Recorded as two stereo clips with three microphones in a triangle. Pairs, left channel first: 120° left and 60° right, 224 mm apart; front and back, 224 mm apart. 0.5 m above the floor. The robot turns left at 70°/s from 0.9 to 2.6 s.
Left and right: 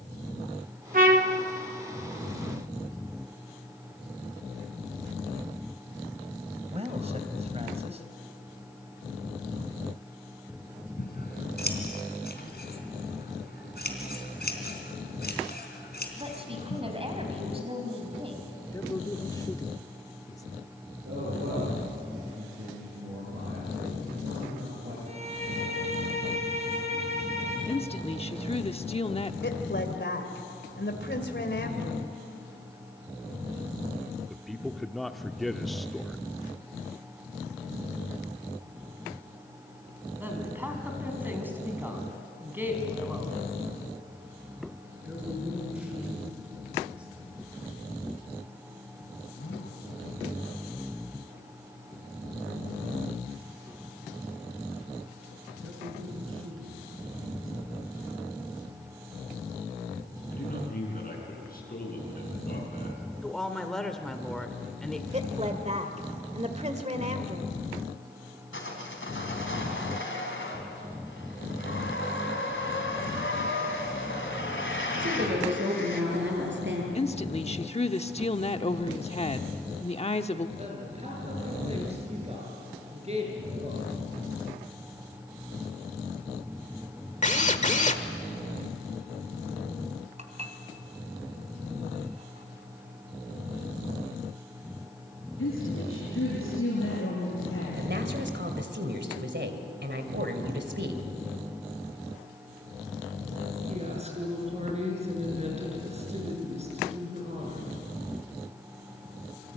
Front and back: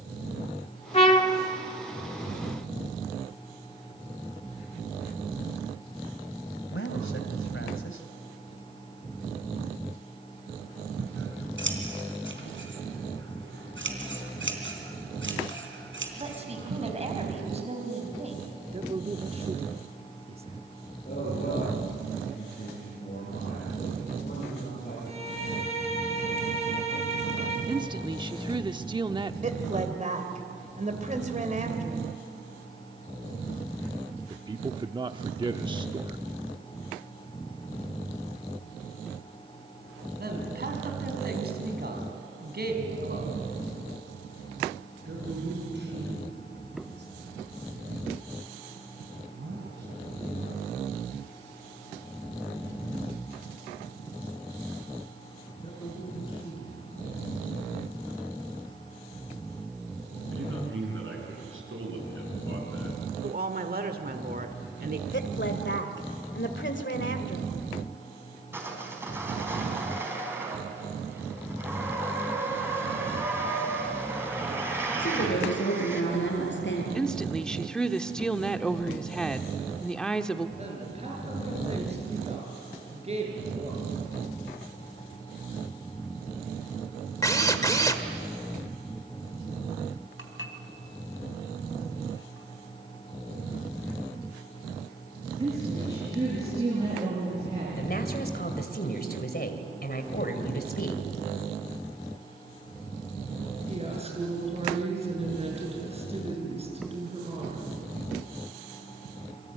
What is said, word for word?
Well, said Miss Frances. Let's be Queen of Araby was more than a thing. That will be the sugar. Instantly, she threw the steel net. It fled back, and the prince ran after it. The people could not forget his story. Then they cast up their things to be gone, and gave him the welcome. All my letters, my lord, and it fled back, and the prince ran after him. Instantly, she threw the steel net over his head, in the eyes of a... The master has called the seniors to his aid, and I've ordered you to speak. He asked the authorities and invented a students to do the honor.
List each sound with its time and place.
0.9 s a trumpet: 45° right, 1.4 m; by 1.4 s 80° right, 1.4 m
6.7 s a man speaking: straight ahead, 3 m
11.0 s scissors: 160° left, 3.5 m
16.2 s a woman speaking: 120° right, 4 m
18.7 s a man speaking: 175° left, 0.9 m
21.0 s a man speaking: 50° right, 10 m
25.1 s a violin: 120° right, 6.5 m
27.7 s a woman speaking: 140° left, 0.9 m
29.4 s a woman speaking: 135° left, 2.5 m
34.3 s a man speaking: 150° right, 0.8 m
40.2 s a man speaking: 140° right, 4.5 m
45.0 s a man speaking: 145° right, 7.5 m
49.4 s a man speaking: 150° left, 3 m
55.6 s a man speaking: 65° right, 7 m
60.3 s a man speaking: 165° left, 7 m
63.2 s a woman speaking: 155° right, 1.7 m
65.1 s a woman speaking: 5° right, 2 m
68.5 s sawing: 100° left, 4 m
75.0 s a woman speaking: 30° right, 7.5 m
77.0 s a woman speaking: 85° left, 1.1 m
80.6 s a man speaking: 120° right, 7 m
87.2 s a drill: 70° left, 1.5 m
90.2 s dishes clattering: 5° right, 2.5 m
95.4 s a woman speaking: 120° left, 7.5 m
97.8 s a woman speaking: 35° right, 2.5 m
103.7 s a woman speaking: 120° right, 6.5 m